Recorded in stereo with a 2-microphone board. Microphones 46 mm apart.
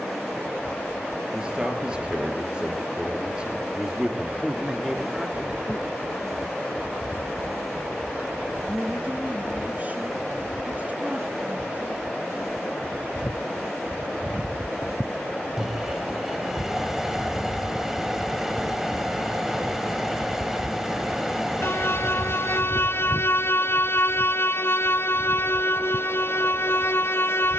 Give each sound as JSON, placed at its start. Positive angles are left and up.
{"t": 1.3, "sound": "a man speaking", "side_deg": -20, "distance_m": 4.5}
{"t": 4.4, "sound": "a man speaking", "side_deg": -10, "distance_m": 3.5}
{"t": 8.7, "sound": "a woman speaking", "side_deg": -35, "distance_m": 3.0}
{"t": 15.6, "sound": "a microwave", "side_deg": -5, "distance_m": 1.1}
{"t": 21.6, "sound": "a violin", "side_deg": 60, "distance_m": 1.0}